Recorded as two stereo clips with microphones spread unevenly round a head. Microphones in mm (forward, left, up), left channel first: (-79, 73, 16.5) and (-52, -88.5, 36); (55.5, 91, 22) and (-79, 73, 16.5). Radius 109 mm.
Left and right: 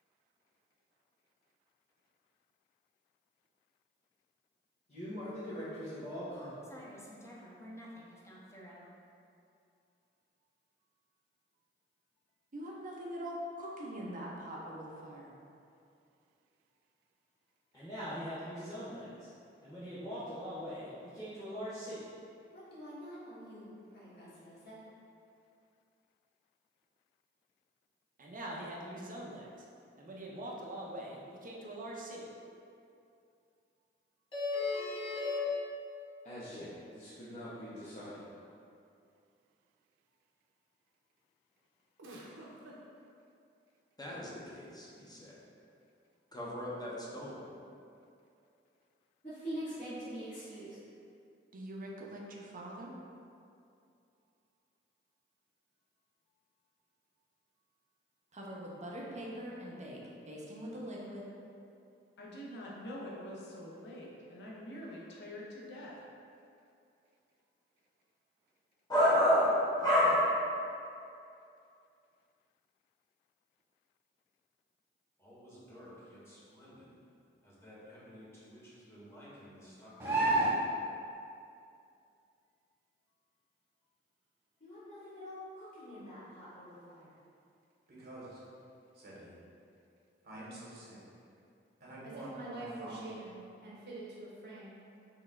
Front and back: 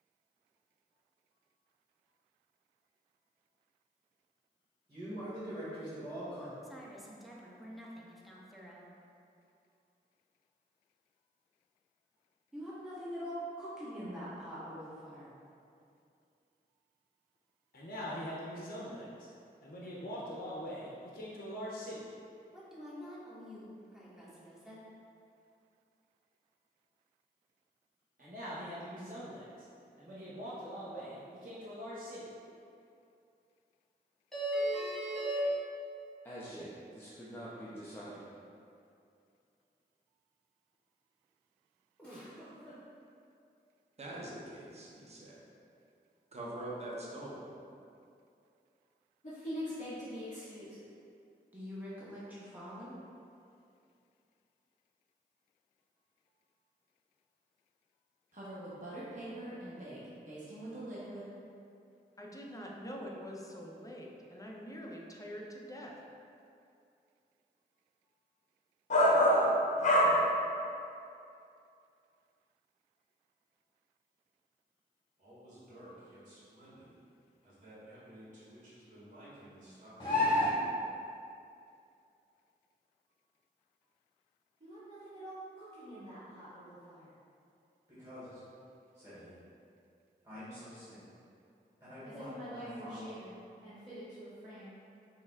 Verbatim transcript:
You are the directors of all con- Cyrus and Deborah were nothing if not thorough. You have nothing at all cooking in that pot over the fire. And now he had to use his own legs, and when he had walked a long way, he came to a large city. What do I not owe you? Cried Graciosa. And now he had to use his own legs, and when he had walked a long way, he came to a large city. As yet, this could not be decided. That is the case, he said. Cover up that stone. The Phoenix begged to be excused. Do you recollect your father? Cover with buttered paper and bake, basting with a liquid. I did not know it was so late, and I'm nearly tired to death. All was dark yet splendid, as that ebony to which has been likened the stock. You have nothing at all cooking in that pot over the fire. Because, said he, I am so sick, and I want my life reshapen and fitted to a frame.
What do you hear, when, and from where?
4.9 s a man speaking: 125° left, 1.7 m
6.6 s a woman speaking: 100° left, 0.6 m
12.5 s a woman speaking: 90° right, 0.7 m
17.7 s a man speaking: 25° left, 0.6 m
22.5 s a woman speaking: 100° left, 1.4 m
28.2 s a man speaking: 120° right, 0.7 m
34.3 s a doorbell: 95° left, 1.3 m
36.2 s a man speaking: 80° left, 0.6 m
42.0 s a giggle: 75° right, 0.6 m
44.0 s a man speaking: 160° left, 0.9 m
49.2 s a woman speaking: 45° left, 1.5 m
51.5 s a woman speaking: 100° right, 0.6 m
58.3 s a woman speaking: 130° right, 0.9 m
62.2 s a woman speaking: 75° left, 0.7 m
68.9 s a shout: 35° left, 0.8 m
75.2 s a man speaking: 170° left, 1.9 m
80.0 s a bird: 20° right, 1.0 m
84.6 s a woman speaking: 140° left, 2.0 m
87.9 s a man speaking: 105° right, 1.5 m
92.0 s a woman speaking: 100° right, 1.1 m